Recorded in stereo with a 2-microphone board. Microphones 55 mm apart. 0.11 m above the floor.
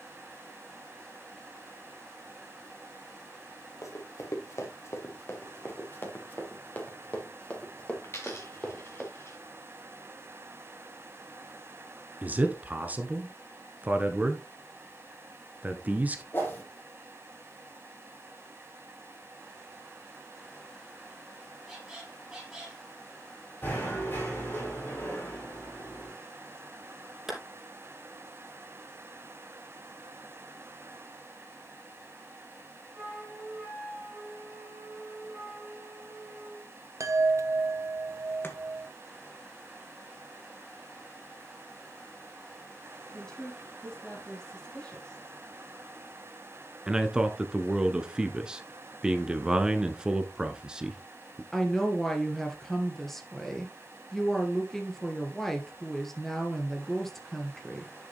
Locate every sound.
3.8 s running footsteps: 65° left (ahead or behind), 2.5 m; by 9.0 s 10° left (ahead or behind), 4 m
8.0 s a dropped coin: 45° left (ahead or behind), 2.5 m
12.2 s a man speaking: 30° right (ahead or behind), 1.6 m
16.3 s a whoosh: 40° left (ahead or behind), 5 m
21.7 s a squeak: 5° right (ahead or behind), 5.5 m
23.6 s knocking: 40° left (ahead or behind), 7 m
27.3 s a clap: 5° right (ahead or behind), 3 m
32.9 s a flute: 20° right (ahead or behind), 6 m
37.0 s a chime: 70° right (ahead or behind), 0.9 m
38.4 s chopping: 40° left (ahead or behind), 2 m
43.1 s a woman speaking: 10° left (ahead or behind), 4 m
46.9 s a man speaking: 15° right (ahead or behind), 1.1 m
51.5 s a woman speaking: 5° left (ahead or behind), 2 m